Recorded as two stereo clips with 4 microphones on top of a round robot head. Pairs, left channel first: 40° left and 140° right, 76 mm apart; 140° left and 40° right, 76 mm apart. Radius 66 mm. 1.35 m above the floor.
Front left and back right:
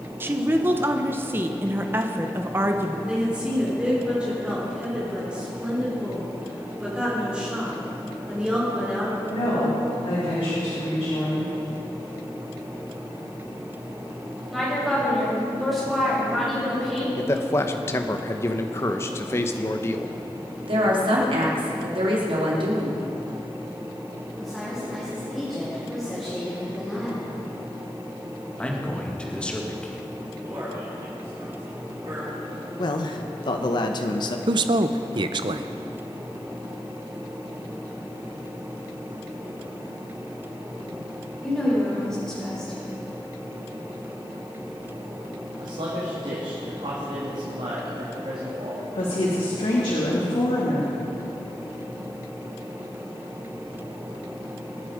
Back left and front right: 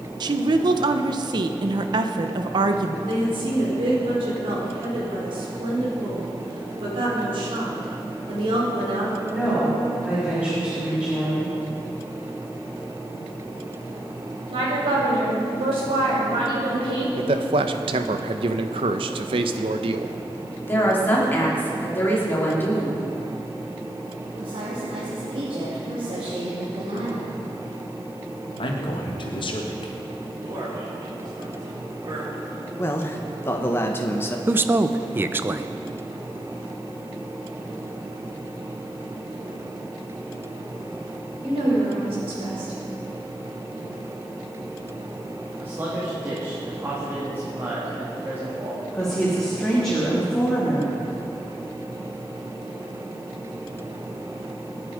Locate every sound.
0.2 s a woman speaking: 75° right, 1.0 m
3.1 s a woman speaking: 60° right, 5 m
9.3 s a woman speaking: 35° left, 6 m
14.5 s a woman speaking: 50° right, 6.5 m
17.2 s a man speaking: 20° right, 0.9 m
20.6 s a woman speaking: 155° right, 3.5 m
24.4 s a woman speaking: 45° right, 3 m
28.6 s a man speaking: 120° left, 1.9 m
30.4 s a man speaking: 90° right, 4.5 m
32.8 s a man speaking: 75° left, 1.0 m
34.5 s a man speaking: 105° right, 0.7 m
41.4 s a woman speaking: 40° right, 5.5 m
45.6 s a man speaking: 105° right, 2 m
48.9 s a woman speaking: 55° left, 2.5 m